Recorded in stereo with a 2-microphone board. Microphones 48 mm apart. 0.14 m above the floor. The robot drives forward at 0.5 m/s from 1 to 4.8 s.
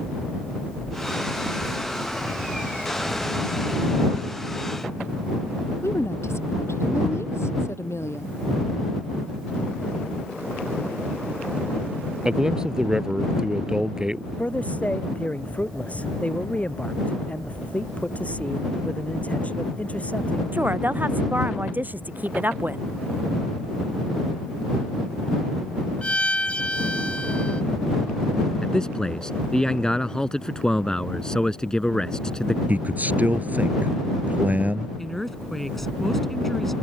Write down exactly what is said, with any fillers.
We were not discontinuing, Louise, said Amelia. A glimpse of the river through a dull gate. Further stay appearing fruitless, they were re-embarked, and the fleet put to sea with an intention of intercepting. Sure, they'll have to borrow more dishes to keep it up with. At this place, the Jangada halted for twelve hours so as to give a rest to the... He could still think, plan... In earthquakes, most injuries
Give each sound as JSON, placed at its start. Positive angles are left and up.
{"t": 5.8, "sound": "a woman speaking", "side_deg": 70}
{"t": 12.2, "sound": "a man speaking", "side_deg": -15}
{"t": 14.4, "sound": "a man speaking", "side_deg": 30}
{"t": 20.5, "sound": "a woman speaking", "side_deg": -40}
{"t": 26.0, "sound": "a violin", "side_deg": 25}
{"t": 28.6, "sound": "a man speaking", "side_deg": 15}
{"t": 32.7, "sound": "a man speaking", "side_deg": -40}
{"t": 35.0, "sound": "a woman speaking", "side_deg": 5}